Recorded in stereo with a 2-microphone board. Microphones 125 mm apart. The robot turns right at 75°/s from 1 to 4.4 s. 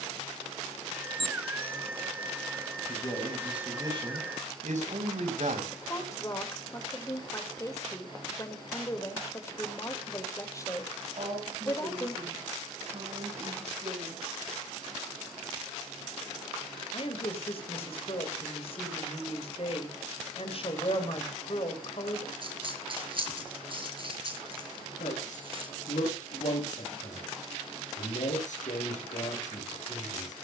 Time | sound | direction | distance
1.2 | an alarm | 45° right (ahead or behind) | 0.9 m
2.9 | a man speaking | 140° left | 4.5 m
5.7 | a woman speaking | 25° left (ahead or behind) | 2.5 m
11.2 | a woman speaking | 50° right (ahead or behind) | 7.5 m
16.9 | a woman speaking | 50° left (ahead or behind) | 2.5 m
22.4 | a dropped coin | 40° right (ahead or behind) | 6.5 m
25.0 | a man speaking | 75° left (ahead or behind) | 8.5 m